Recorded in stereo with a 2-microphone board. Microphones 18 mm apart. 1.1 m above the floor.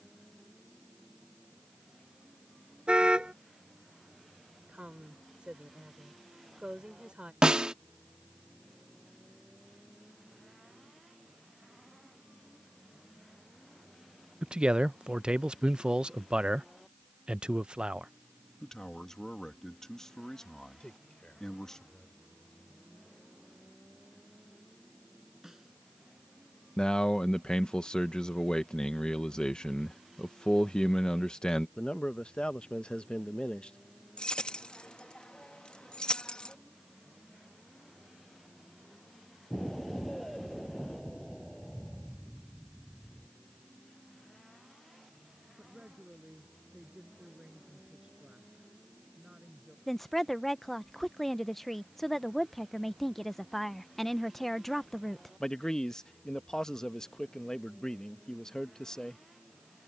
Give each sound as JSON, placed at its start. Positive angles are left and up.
{"t": 2.9, "sound": "a car horn", "side_deg": -65}
{"t": 4.7, "sound": "a woman speaking", "side_deg": -70}
{"t": 7.4, "sound": "a snare drum", "side_deg": -55}
{"t": 14.4, "sound": "a man speaking", "side_deg": -60}
{"t": 18.6, "sound": "a man speaking", "side_deg": 30}
{"t": 20.8, "sound": "a man speaking", "side_deg": 85}
{"t": 25.4, "sound": "a snare drum", "side_deg": -20}
{"t": 26.8, "sound": "a man speaking", "side_deg": 50}
{"t": 31.8, "sound": "a man speaking", "side_deg": 65}
{"t": 34.2, "sound": "keys jangling", "side_deg": 55}
{"t": 39.5, "sound": "an explosion", "side_deg": 15}
{"t": 45.6, "sound": "a woman speaking", "side_deg": -50}
{"t": 49.9, "sound": "a woman speaking", "side_deg": 15}
{"t": 55.4, "sound": "a man speaking", "side_deg": 35}